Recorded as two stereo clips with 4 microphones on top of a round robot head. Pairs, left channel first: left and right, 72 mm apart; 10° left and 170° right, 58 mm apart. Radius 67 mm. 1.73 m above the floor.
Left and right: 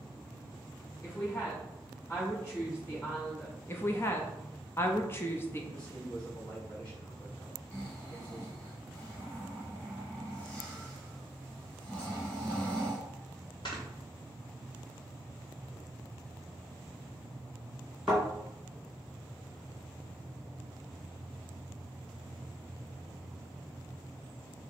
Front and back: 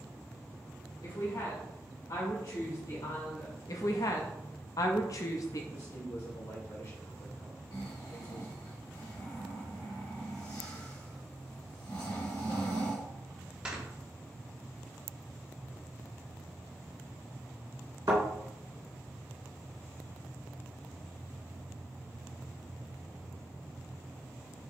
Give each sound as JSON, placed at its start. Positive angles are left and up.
{"t": 1.0, "sound": "a woman speaking", "azimuth_deg": 20, "distance_m": 2.5}
{"t": 3.7, "sound": "a woman speaking", "azimuth_deg": 35, "distance_m": 0.5}
{"t": 5.7, "sound": "a man speaking", "azimuth_deg": 25, "distance_m": 1.9}
{"t": 7.7, "sound": "snoring", "azimuth_deg": 20, "distance_m": 1.5}
{"t": 13.7, "sound": "snoring", "azimuth_deg": 130, "distance_m": 0.9}
{"t": 18.1, "sound": "a thud", "azimuth_deg": -170, "distance_m": 2.0}